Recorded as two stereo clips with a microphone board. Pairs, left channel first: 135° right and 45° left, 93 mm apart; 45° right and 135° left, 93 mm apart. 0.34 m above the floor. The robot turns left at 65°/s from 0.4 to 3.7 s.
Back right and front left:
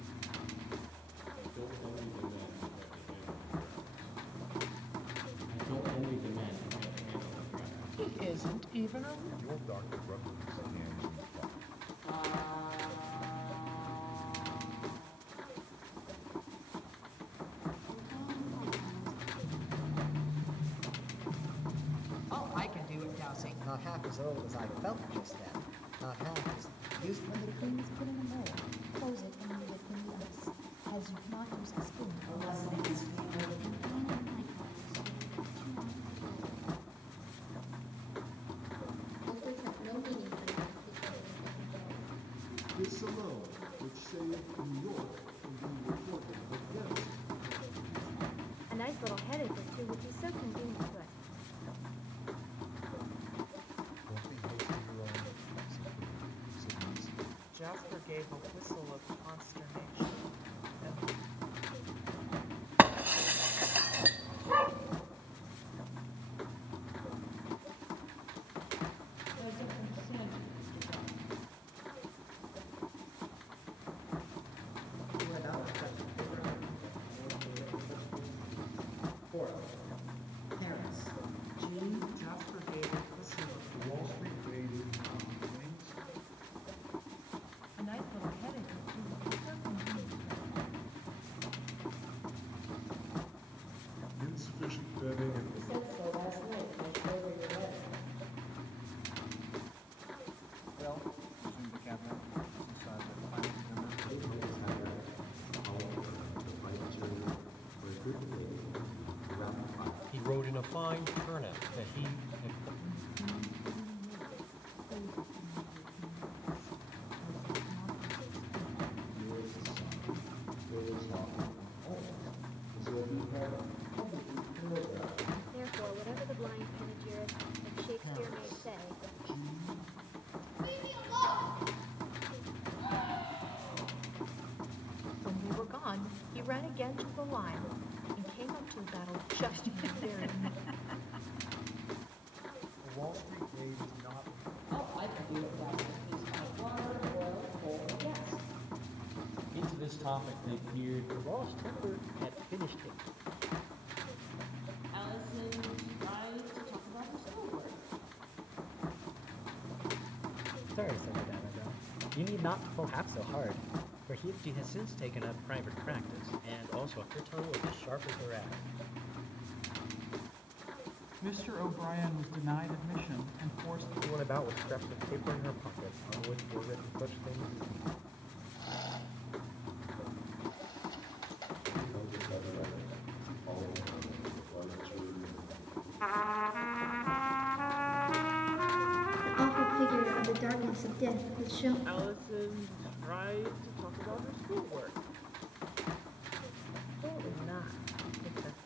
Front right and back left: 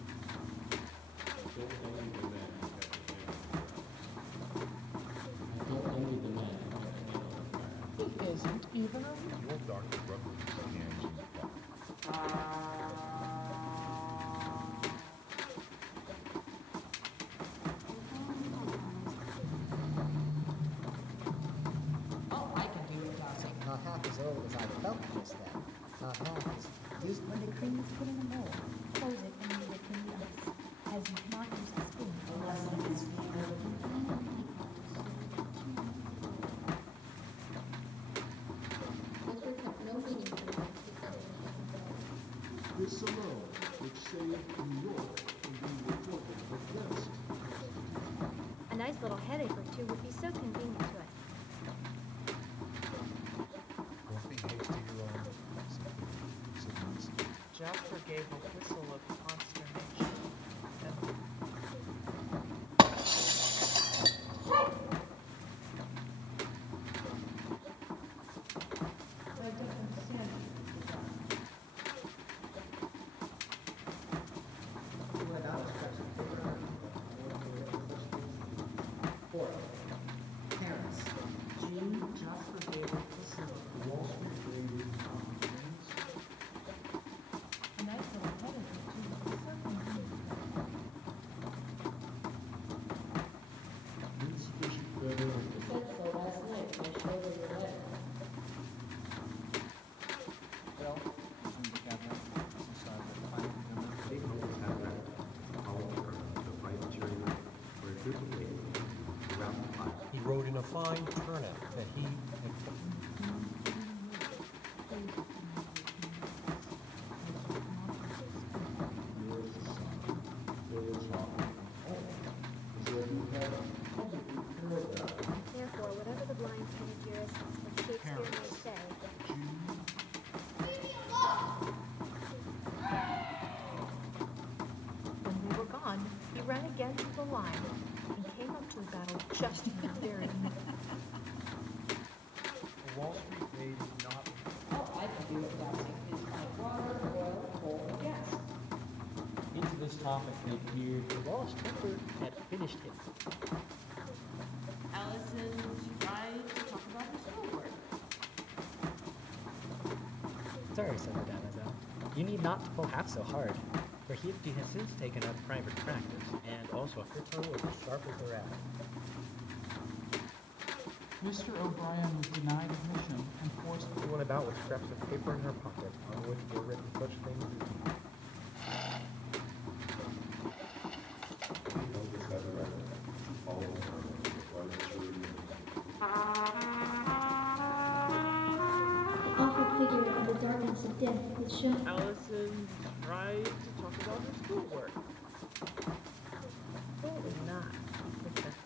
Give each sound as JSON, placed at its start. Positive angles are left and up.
{"t": 1.4, "sound": "a man speaking", "azimuth_deg": -55, "distance_m": 6.5}
{"t": 5.5, "sound": "a man speaking", "azimuth_deg": 120, "distance_m": 3.0}
{"t": 8.0, "sound": "a woman speaking", "azimuth_deg": -50, "distance_m": 1.4}
{"t": 9.4, "sound": "a man speaking", "azimuth_deg": -150, "distance_m": 1.3}
{"t": 12.0, "sound": "a trumpet", "azimuth_deg": -160, "distance_m": 4.0}
{"t": 17.9, "sound": "a woman speaking", "azimuth_deg": -95, "distance_m": 3.0}
{"t": 19.2, "sound": "a phone buzzing", "azimuth_deg": 180, "distance_m": 7.5}
{"t": 22.3, "sound": "a woman speaking", "azimuth_deg": -50, "distance_m": 2.5}
{"t": 23.6, "sound": "a man speaking", "azimuth_deg": 130, "distance_m": 1.8}
{"t": 27.3, "sound": "a woman speaking", "azimuth_deg": -155, "distance_m": 1.8}
{"t": 32.3, "sound": "a woman speaking", "azimuth_deg": 105, "distance_m": 9.0}
{"t": 33.6, "sound": "a woman speaking", "azimuth_deg": 140, "distance_m": 4.0}
{"t": 39.3, "sound": "a woman speaking", "azimuth_deg": 170, "distance_m": 5.5}
{"t": 42.4, "sound": "a man speaking", "azimuth_deg": 95, "distance_m": 3.5}
{"t": 48.7, "sound": "a woman speaking", "azimuth_deg": -155, "distance_m": 0.9}
{"t": 54.1, "sound": "a man speaking", "azimuth_deg": -130, "distance_m": 1.5}
{"t": 57.5, "sound": "a woman speaking", "azimuth_deg": 75, "distance_m": 1.3}
{"t": 60.0, "sound": "a snare drum", "azimuth_deg": -175, "distance_m": 7.0}
{"t": 62.8, "sound": "breaking glass", "azimuth_deg": 115, "distance_m": 0.7}
{"t": 69.4, "sound": "a woman speaking", "azimuth_deg": -175, "distance_m": 7.0}
{"t": 75.2, "sound": "a man speaking", "azimuth_deg": 175, "distance_m": 6.0}
{"t": 80.6, "sound": "a man speaking", "azimuth_deg": -175, "distance_m": 6.5}
{"t": 82.2, "sound": "a woman speaking", "azimuth_deg": 165, "distance_m": 4.0}
{"t": 83.7, "sound": "a man speaking", "azimuth_deg": 120, "distance_m": 7.0}
{"t": 87.8, "sound": "a woman speaking", "azimuth_deg": -60, "distance_m": 2.0}
{"t": 94.2, "sound": "a man speaking", "azimuth_deg": 135, "distance_m": 4.5}
{"t": 95.5, "sound": "a woman speaking", "azimuth_deg": 105, "distance_m": 7.5}
{"t": 100.8, "sound": "a man speaking", "azimuth_deg": -75, "distance_m": 2.5}
{"t": 104.0, "sound": "a man speaking", "azimuth_deg": -115, "distance_m": 3.5}
{"t": 110.1, "sound": "a man speaking", "azimuth_deg": 170, "distance_m": 1.4}
{"t": 112.8, "sound": "a woman speaking", "azimuth_deg": -80, "distance_m": 2.0}
{"t": 118.9, "sound": "a man speaking", "azimuth_deg": 175, "distance_m": 6.5}
{"t": 125.5, "sound": "a woman speaking", "azimuth_deg": -10, "distance_m": 1.0}
{"t": 128.0, "sound": "a man speaking", "azimuth_deg": -150, "distance_m": 3.5}
{"t": 130.6, "sound": "a shout", "azimuth_deg": 85, "distance_m": 9.5}
{"t": 132.8, "sound": "a scream", "azimuth_deg": -140, "distance_m": 4.5}
{"t": 135.2, "sound": "a woman speaking", "azimuth_deg": -80, "distance_m": 1.2}
{"t": 139.5, "sound": "a giggle", "azimuth_deg": -60, "distance_m": 2.0}
{"t": 142.8, "sound": "a man speaking", "azimuth_deg": 65, "distance_m": 1.7}
{"t": 144.7, "sound": "a woman speaking", "azimuth_deg": 70, "distance_m": 9.0}
{"t": 149.5, "sound": "a man speaking", "azimuth_deg": 0, "distance_m": 2.0}
{"t": 151.1, "sound": "a man speaking", "azimuth_deg": 30, "distance_m": 0.8}
{"t": 154.9, "sound": "a woman speaking", "azimuth_deg": 55, "distance_m": 3.0}
{"t": 160.8, "sound": "a man speaking", "azimuth_deg": -125, "distance_m": 0.8}
{"t": 164.4, "sound": "a man speaking", "azimuth_deg": -75, "distance_m": 0.8}
{"t": 167.1, "sound": "a man speaking", "azimuth_deg": 140, "distance_m": 1.3}
{"t": 171.2, "sound": "a woman speaking", "azimuth_deg": -25, "distance_m": 1.9}
{"t": 174.0, "sound": "a man speaking", "azimuth_deg": 180, "distance_m": 0.9}
{"t": 178.5, "sound": "a rattle", "azimuth_deg": -120, "distance_m": 1.4}
{"t": 181.7, "sound": "a man speaking", "azimuth_deg": -150, "distance_m": 8.5}
{"t": 186.0, "sound": "a trumpet", "azimuth_deg": -60, "distance_m": 2.5}
{"t": 189.2, "sound": "a woman speaking", "azimuth_deg": 135, "distance_m": 4.5}
{"t": 191.8, "sound": "a woman speaking", "azimuth_deg": 75, "distance_m": 0.8}
{"t": 197.0, "sound": "a woman speaking", "azimuth_deg": -170, "distance_m": 1.3}